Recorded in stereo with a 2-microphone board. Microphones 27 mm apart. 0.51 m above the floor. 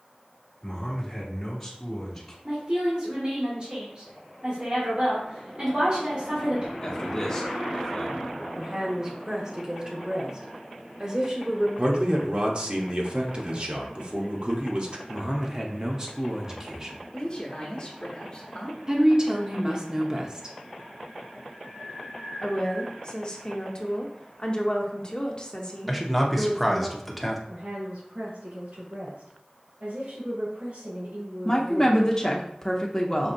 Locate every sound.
0.6 s a man speaking: 5° left (ahead or behind), 1.5 m
2.5 s a woman speaking: 50° right (ahead or behind), 1.8 m
6.8 s a man speaking: 20° left (ahead or behind), 0.7 m
8.6 s a woman speaking: 25° right (ahead or behind), 1.1 m
11.8 s a man speaking: 45° right (ahead or behind), 0.9 m
15.1 s a man speaking: 25° right (ahead or behind), 0.8 m
17.1 s a man speaking: 35° left (ahead or behind), 1.1 m
18.9 s a woman speaking: 30° right (ahead or behind), 0.7 m
22.4 s a woman speaking: 35° left (ahead or behind), 0.8 m
25.9 s a man speaking: centre (ahead or behind), 0.7 m
27.5 s a woman speaking: 75° right (ahead or behind), 2.5 m
31.4 s a woman speaking: 15° left (ahead or behind), 0.6 m